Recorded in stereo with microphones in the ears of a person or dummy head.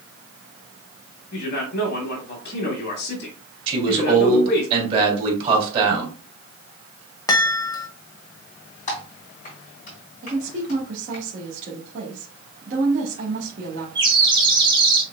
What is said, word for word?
You do not know on what volcano you are sitting. She was old and badly puffed down. I can speak more precisely as to the place, though in this I must be allowed.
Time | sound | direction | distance
1.3 | a man speaking | 60° left (ahead or behind) | 1.8 m
3.7 | a man speaking | 35° right (ahead or behind) | 3 m
7.3 | a chime | 20° left (ahead or behind) | 0.7 m
8.9 | typing on a keyboard | 40° left (ahead or behind) | 3 m
10.2 | a woman speaking | 45° right (ahead or behind) | 1.6 m
13.9 | a bird | 20° right (ahead or behind) | 0.9 m